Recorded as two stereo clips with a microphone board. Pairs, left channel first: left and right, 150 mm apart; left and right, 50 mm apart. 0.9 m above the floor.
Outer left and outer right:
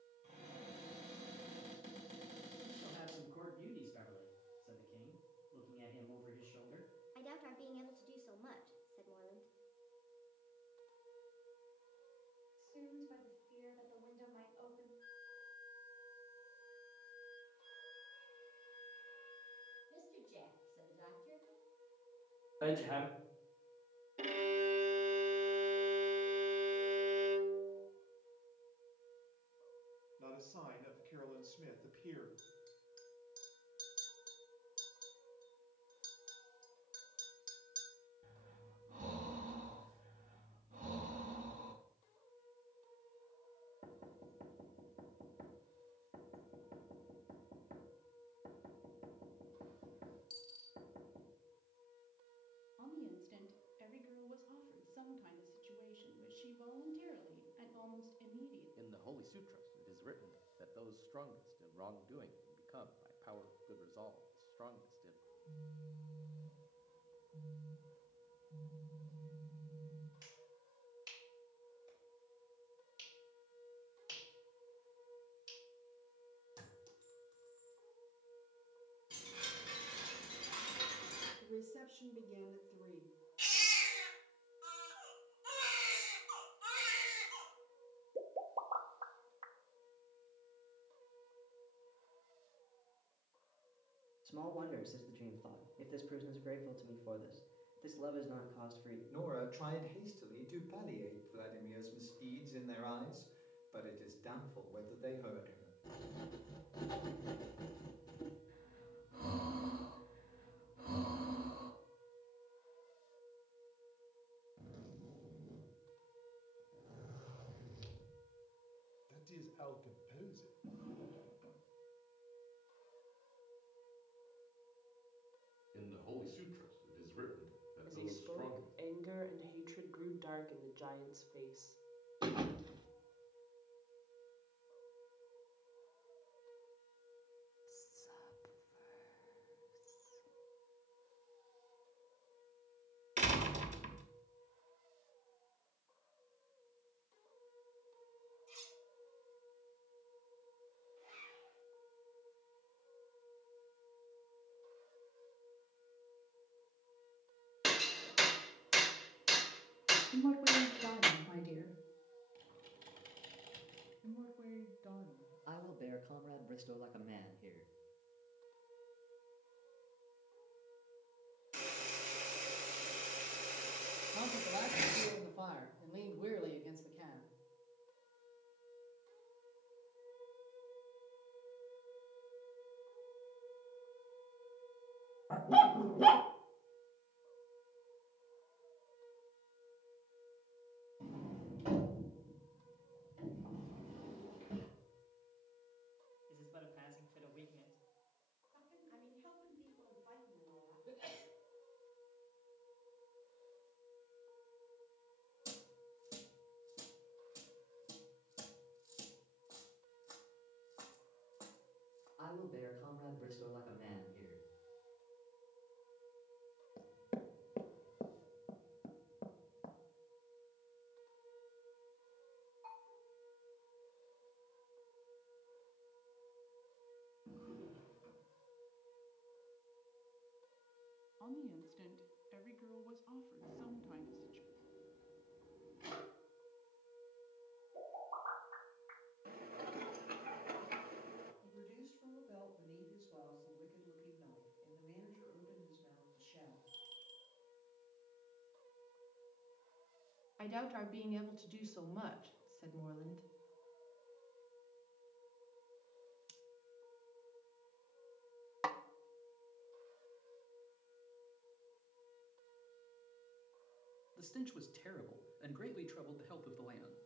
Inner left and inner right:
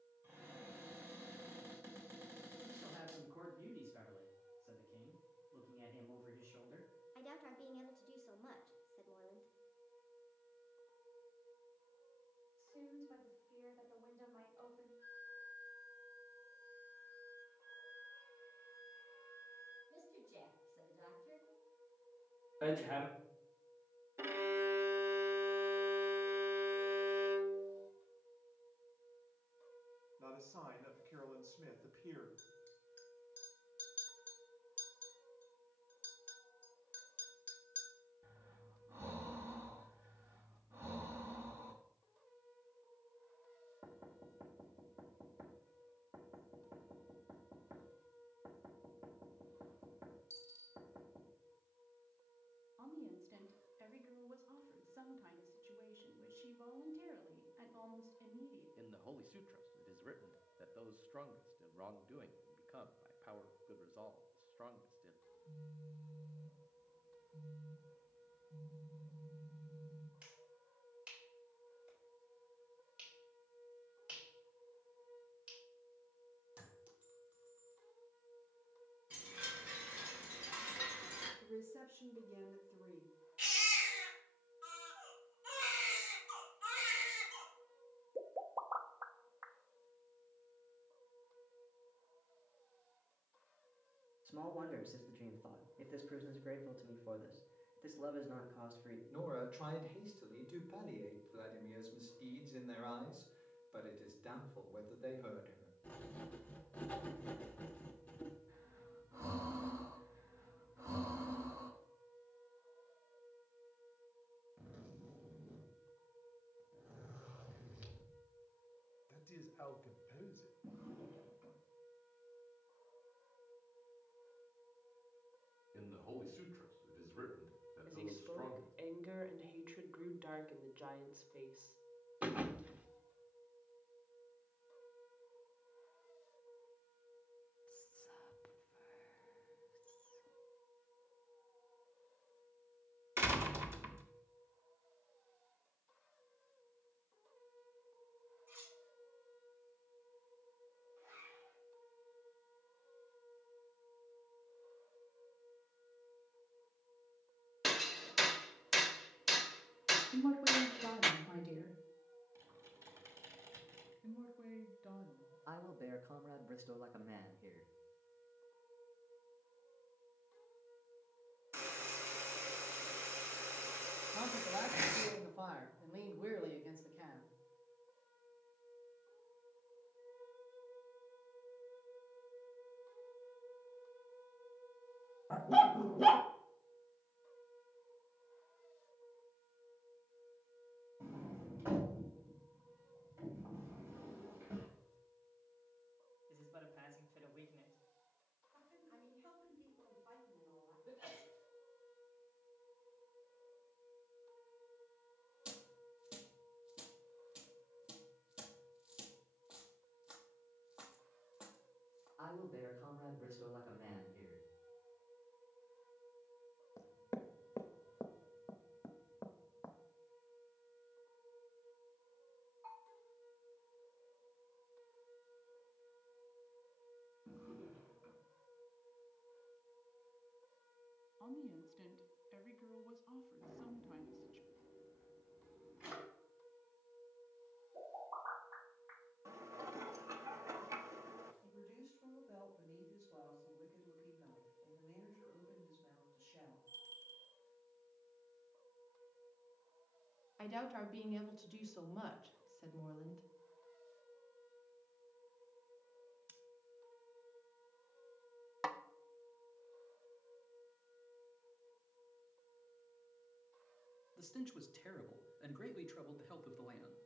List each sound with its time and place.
0.2 s a cupboard door: 50° right (ahead or behind), 2.5 m
2.6 s a man speaking: 70° right (ahead or behind), 2.5 m
7.2 s a woman speaking: 5° left (ahead or behind), 1.7 m
12.6 s a woman speaking: 60° right (ahead or behind), 4 m
15.0 s a flute: 60° right (ahead or behind), 3 m
19.9 s a woman speaking: 65° right (ahead or behind), 4.5 m
22.6 s hammering: 25° right (ahead or behind), 2.5 m
24.2 s a violin: 55° right (ahead or behind), 0.6 m
30.2 s a man speaking: 70° right (ahead or behind), 1.6 m
32.4 s a clink: 30° left (ahead or behind), 1.5 m
38.2 s breathing: 60° right (ahead or behind), 1.3 m
43.8 s knocking: 75° right (ahead or behind), 1.4 m
50.3 s a dropped coin: 75° right (ahead or behind), 1.5 m
52.8 s a woman speaking: 65° right (ahead or behind), 1.4 m
58.8 s a man speaking: 25° right (ahead or behind), 0.5 m
65.3 s a phone buzzing: 25° right (ahead or behind), 2 m
70.2 s a finger snap: 25° right (ahead or behind), 3 m
76.6 s a clink: 30° right (ahead or behind), 1.5 m
79.1 s a chime: 35° right (ahead or behind), 2.5 m
81.4 s a woman speaking: 50° right (ahead or behind), 1.6 m
83.4 s a baby crying: 25° right (ahead or behind), 3 m
88.2 s a pop: 50° right (ahead or behind), 0.8 m
94.2 s a man speaking: 30° right (ahead or behind), 1.7 m
99.1 s a man speaking: 20° right (ahead or behind), 2.5 m
105.8 s writing: 25° left (ahead or behind), 1.0 m
108.5 s breathing: 85° right, 1.4 m
114.6 s a zipper: 30° right (ahead or behind), 1.7 m
119.1 s a man speaking: 40° left (ahead or behind), 1.0 m
120.6 s a drawer: 45° right (ahead or behind), 3 m
125.7 s a man speaking: 70° right (ahead or behind), 2.5 m
127.9 s a woman speaking: 25° right (ahead or behind), 0.9 m
132.2 s a thud: 30° right (ahead or behind), 0.6 m
137.7 s whispering: 20° left (ahead or behind), 0.6 m
143.2 s a door slam: 55° right (ahead or behind), 1.0 m
148.5 s cutlery clinking: 50° right (ahead or behind), 1.4 m
151.0 s a zipper: 60° right (ahead or behind), 3.5 m
157.6 s hammering: centre (ahead or behind), 0.6 m
160.1 s a woman speaking: 20° right (ahead or behind), 2 m
162.3 s typing on a keyboard: 70° right (ahead or behind), 1.2 m
164.0 s a woman speaking: 20° right (ahead or behind), 0.9 m
165.5 s a man speaking: 60° right (ahead or behind), 0.9 m
171.5 s a buzzer: 60° right (ahead or behind), 2 m
174.1 s a man speaking: 40° right (ahead or behind), 1.6 m
180.0 s a flute: 40° right (ahead or behind), 1.5 m
185.3 s a dog barking: 5° left (ahead or behind), 1.0 m
191.0 s a sliding door: 50° right (ahead or behind), 2.5 m
196.3 s a man speaking: 70° right (ahead or behind), 1.7 m
198.5 s a woman speaking: 50° right (ahead or behind), 4.5 m
200.9 s a sneeze: 35° right (ahead or behind), 2.5 m
205.4 s a dropped coin: 20° right (ahead or behind), 1.7 m
212.2 s a man speaking: 55° right (ahead or behind), 3 m
216.8 s knocking: 65° left (ahead or behind), 0.6 m
222.6 s a bell: 50° right (ahead or behind), 5 m
227.2 s a drawer: 30° right (ahead or behind), 4 m
231.2 s a woman speaking: centre (ahead or behind), 0.9 m
233.4 s a drawer: 30° right (ahead or behind), 3.5 m
237.7 s a pop: 50° right (ahead or behind), 3.5 m
239.2 s dishes clattering: 85° right, 0.7 m
241.4 s a woman speaking: 45° right (ahead or behind), 3 m
246.7 s a bell: 60° right (ahead or behind), 1.0 m
250.4 s a woman speaking: 5° right (ahead or behind), 1.4 m
256.3 s scissors: 45° right (ahead or behind), 0.5 m
258.6 s a snare drum: 5° right (ahead or behind), 0.5 m
264.2 s a man speaking: 5° left (ahead or behind), 1.1 m